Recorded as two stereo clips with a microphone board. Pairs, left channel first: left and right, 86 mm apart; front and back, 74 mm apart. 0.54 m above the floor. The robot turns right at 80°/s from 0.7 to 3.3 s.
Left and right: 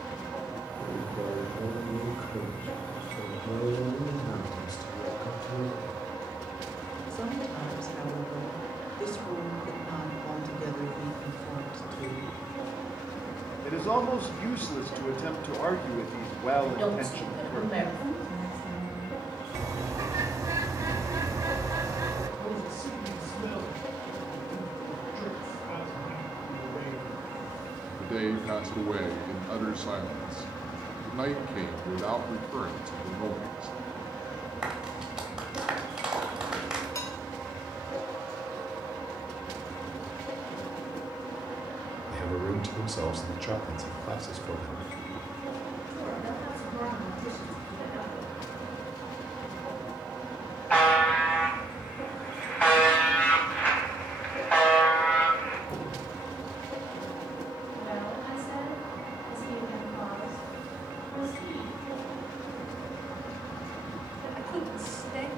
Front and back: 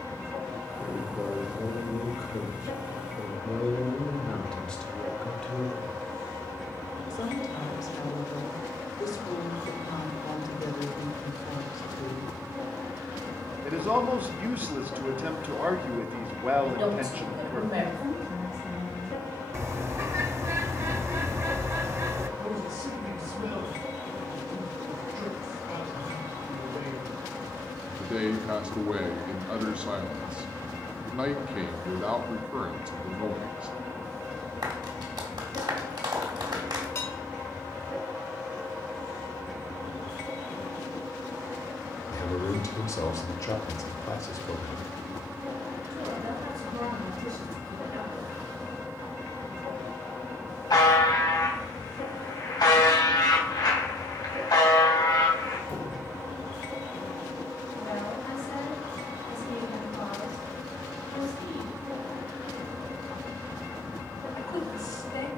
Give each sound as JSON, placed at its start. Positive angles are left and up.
{"t": 0.8, "sound": "a man speaking", "azimuth_deg": -125, "distance_m": 1.3}
{"t": 7.1, "sound": "a woman speaking", "azimuth_deg": 15, "distance_m": 1.2}
{"t": 13.6, "sound": "a man speaking", "azimuth_deg": 140, "distance_m": 0.8}
{"t": 16.6, "sound": "a woman speaking", "azimuth_deg": 170, "distance_m": 2.5}
{"t": 17.9, "sound": "a woman speaking", "azimuth_deg": 160, "distance_m": 1.8}
{"t": 19.5, "sound": "a bird", "azimuth_deg": -135, "distance_m": 0.6}
{"t": 22.4, "sound": "a man speaking", "azimuth_deg": 150, "distance_m": 4.5}
{"t": 28.0, "sound": "a man speaking", "azimuth_deg": -140, "distance_m": 0.6}
{"t": 34.6, "sound": "a clap", "azimuth_deg": -170, "distance_m": 1.8}
{"t": 37.0, "sound": "dishes clattering", "azimuth_deg": 45, "distance_m": 1.2}
{"t": 42.1, "sound": "a man speaking", "azimuth_deg": -5, "distance_m": 1.1}
{"t": 45.9, "sound": "a woman speaking", "azimuth_deg": -155, "distance_m": 4.0}
{"t": 50.7, "sound": "a buzzer", "azimuth_deg": 20, "distance_m": 3.0}
{"t": 55.7, "sound": "a squeak", "azimuth_deg": 65, "distance_m": 2.0}
{"t": 57.8, "sound": "a woman speaking", "azimuth_deg": 35, "distance_m": 4.0}
{"t": 64.3, "sound": "a woman speaking", "azimuth_deg": 0, "distance_m": 1.5}